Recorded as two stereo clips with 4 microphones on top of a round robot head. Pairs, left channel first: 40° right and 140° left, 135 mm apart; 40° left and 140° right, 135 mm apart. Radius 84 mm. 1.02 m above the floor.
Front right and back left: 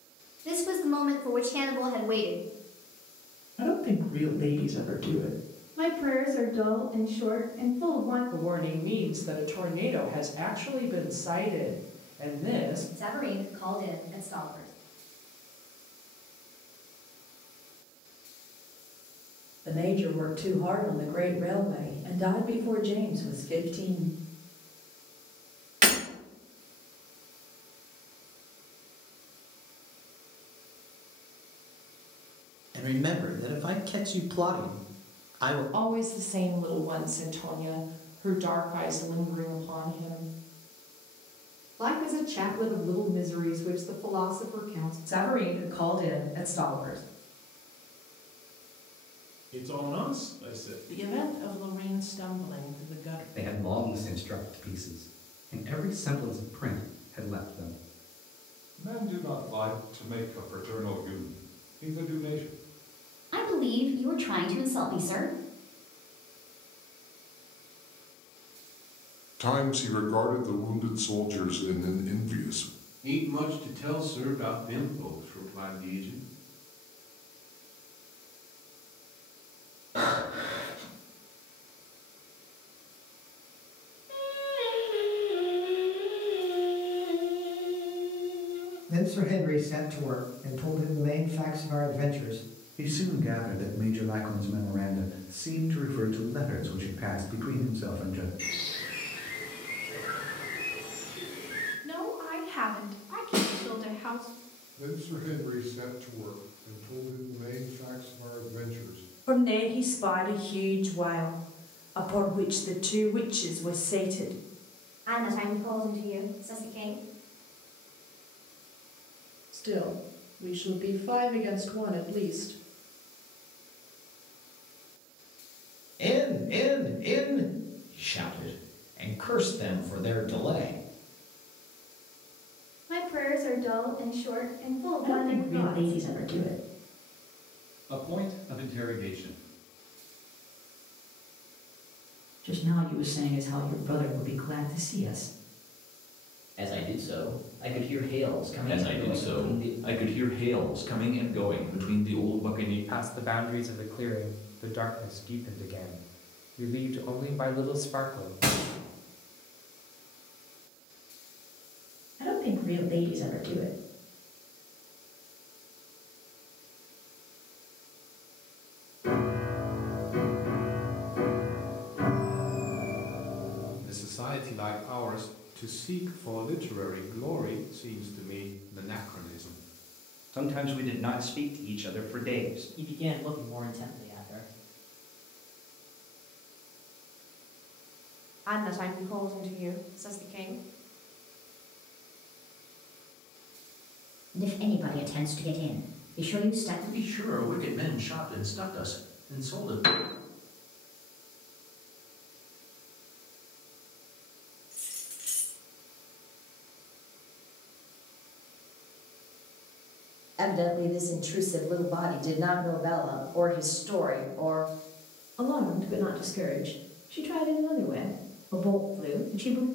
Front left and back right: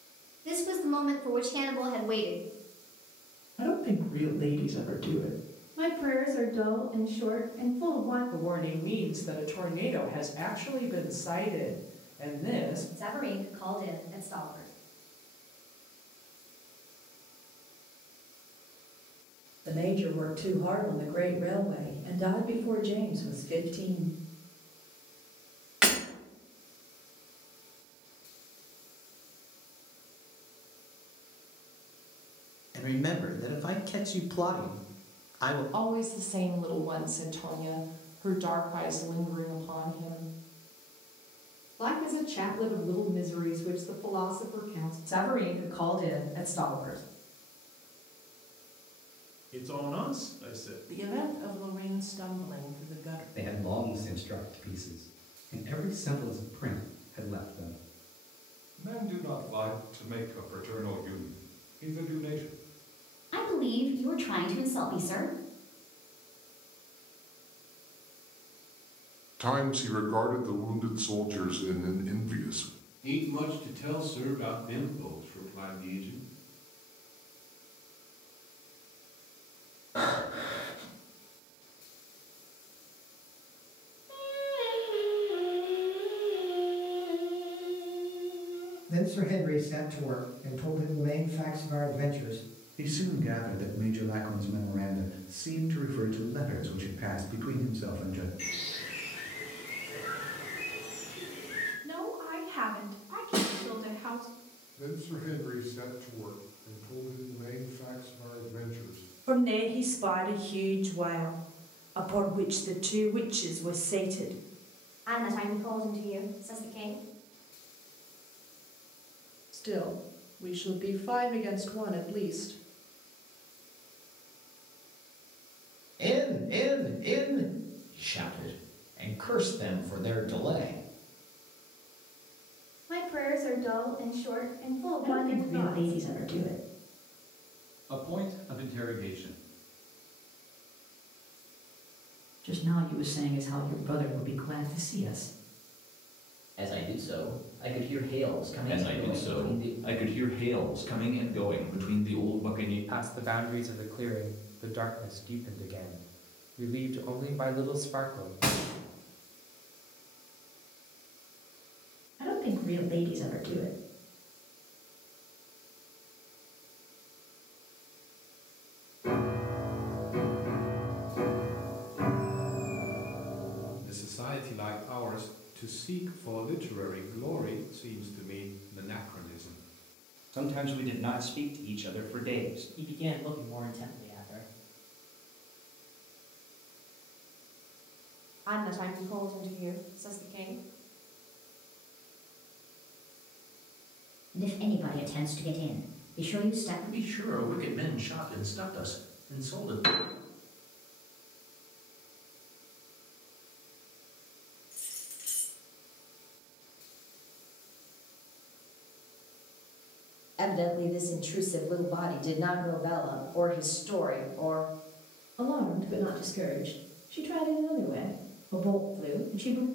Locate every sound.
0.5 s a woman speaking: 140° right, 1.2 m; by 2.4 s 75° left, 0.7 m
3.6 s a woman speaking: 10° right, 1.5 m
5.8 s a woman speaking: 175° left, 1.6 m
8.3 s a woman speaking: 90° left, 1.0 m
12.9 s a woman speaking: 160° left, 1.8 m
19.6 s a woman speaking: 140° right, 1.3 m
25.8 s breaking glass: 140° left, 0.9 m
32.7 s a man speaking: 95° left, 0.6 m
35.7 s a woman speaking: 170° left, 0.7 m
41.8 s a woman speaking: 85° left, 1.1 m
45.1 s a woman speaking: 25° right, 1.5 m
49.5 s a man speaking: 140° left, 0.6 m
50.9 s a woman speaking: 70° right, 0.6 m
53.4 s a man speaking: 55° left, 1.6 m
58.8 s a man speaking: 160° right, 1.0 m
63.3 s a woman speaking: 85° left, 0.9 m
69.4 s a man speaking: 60° right, 0.6 m
73.0 s a man speaking: 75° left, 0.9 m
80.0 s breathing: 115° left, 0.9 m
84.1 s singing: 20° right, 0.8 m
88.9 s a man speaking: 45° left, 1.7 m
92.8 s a man speaking: 145° right, 0.9 m
98.4 s a bird: 15° left, 1.3 m
101.8 s a woman speaking: 130° right, 0.8 m
103.3 s a snare drum: 150° left, 1.5 m
104.8 s a man speaking: 110° left, 0.9 m
109.3 s a woman speaking: 95° right, 0.8 m
115.1 s a woman speaking: 130° left, 1.2 m
119.5 s a woman speaking: 130° left, 0.7 m
126.0 s a man speaking: 85° right, 0.9 m
132.9 s a woman speaking: 25° right, 1.3 m
135.0 s a woman speaking: 15° left, 1.1 m
137.9 s a man speaking: 150° left, 2.0 m
142.4 s a man speaking: 170° left, 1.7 m
146.6 s a man speaking: 160° left, 1.8 m
148.7 s a man speaking: 5° left, 1.2 m
152.9 s a man speaking: 90° right, 0.6 m
158.4 s a gunshot: 125° left, 1.3 m
162.2 s a woman speaking: 150° left, 1.9 m
169.0 s a piano: 20° right, 1.2 m
173.8 s a man speaking: 20° left, 0.5 m
180.3 s a man speaking: 140° right, 0.7 m
182.8 s a man speaking: 90° left, 1.3 m
188.5 s a woman speaking: 140° right, 0.6 m
194.3 s a woman speaking: 25° left, 1.3 m
196.8 s a man speaking: 160° right, 1.2 m
199.8 s a piano: 5° left, 1.4 m
204.7 s keys jangling: 55° left, 1.0 m
210.4 s a woman speaking: 80° left, 0.9 m
215.4 s a woman speaking: 140° right, 1.7 m